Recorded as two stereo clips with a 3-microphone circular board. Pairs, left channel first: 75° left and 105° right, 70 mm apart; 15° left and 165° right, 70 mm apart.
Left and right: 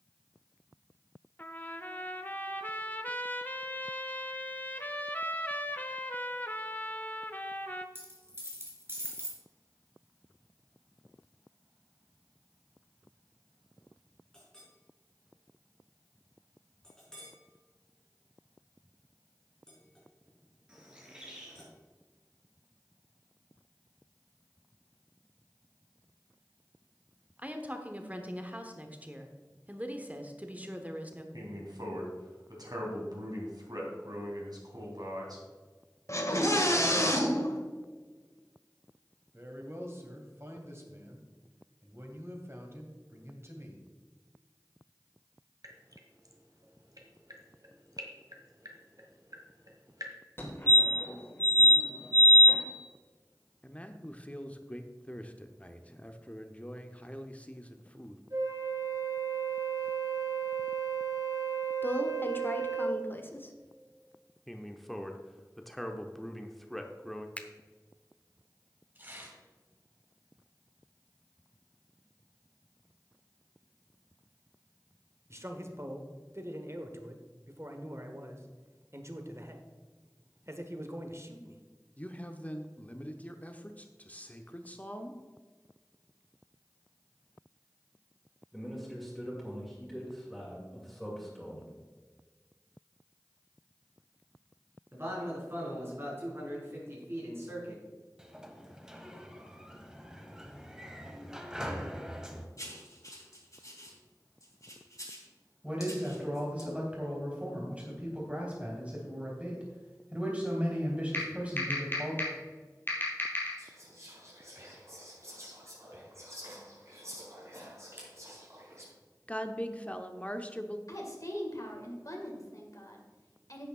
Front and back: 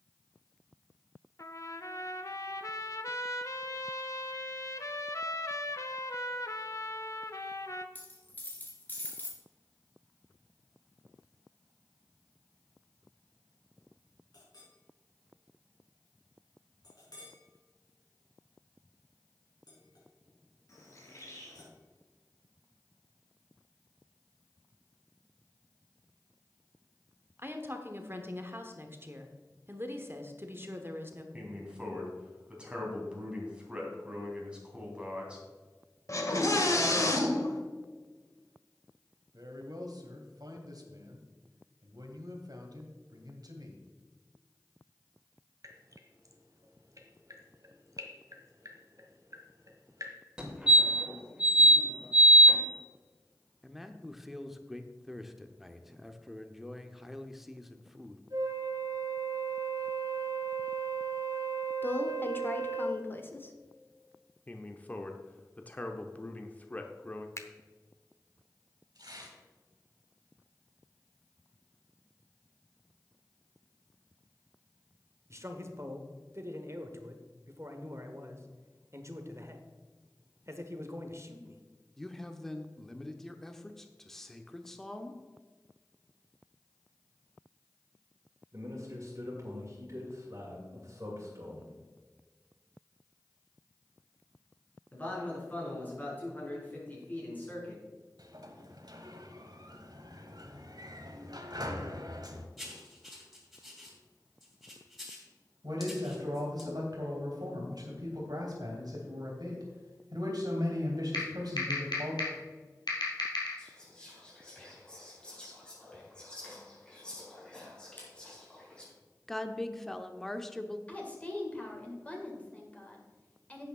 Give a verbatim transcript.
I am talking of renting a house next year, and Liddy says to be sure there is no. He leaned forward, a terrible brooding threat growing in his cold eyes. Very well, sir. Find this man, and when you have found him, bring him to me. A man who feels great thirst at night after enjoying highly seasoned food. Dull and trite commonplaces. He leaned forward, a terrible brooding threat growing. He strung his bow, fitted an arrow to it before I knew where I was, and drew it to the head, as if he was going to shoot me. You have then limited your efforts to sacred song? The minister stood upon a heated slab of soapstone. The bottom of the funnel was about two hundred fifty feet in circuit. What is, after all, this electoral reform which the people grasp at as if it were a bait, in which so many ambitious persons either call God, big fella, Marster. I have staying power in abundance, thank God.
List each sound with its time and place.
1.4 s a trumpet: 20° left, 0.7 m
8.0 s a dropped coin: 50° right, 2.5 m
14.3 s a clink: 5° right, 4 m
20.7 s a bird: 25° right, 3.5 m
27.4 s a woman speaking: 150° right, 1.1 m
31.3 s a man speaking: 90° right, 3 m
36.1 s a scream: 45° left, 1.9 m
39.3 s a man speaking: 150° right, 1.9 m
45.6 s dripping: 130° right, 1.4 m
50.4 s a fire alarm: 115° left, 2.5 m
53.6 s a man speaking: 115° left, 0.8 m
58.3 s a flute: 130° right, 4 m
61.8 s a woman speaking: 45° left, 1.1 m
64.5 s a man speaking: 5° right, 0.7 m
67.4 s a finger snap: 15° left, 0.8 m
69.0 s tearing paper: 160° right, 3.5 m
75.3 s a man speaking: 135° right, 1.2 m
82.0 s a man speaking: 90° left, 0.7 m
88.5 s a man speaking: 170° left, 2 m
94.9 s a man speaking: 50° right, 4.5 m
98.2 s a sliding door: 175° left, 1.1 m
102.6 s writing: 105° left, 2.5 m
105.6 s a man speaking: 175° right, 3 m
111.1 s typing on a keyboard: 15° left, 3 m
113.6 s whispering: 60° right, 4.5 m
118.0 s a crack: 45° right, 3.5 m
119.3 s a woman speaking: 90° left, 0.7 m
120.9 s a woman speaking: 80° left, 2 m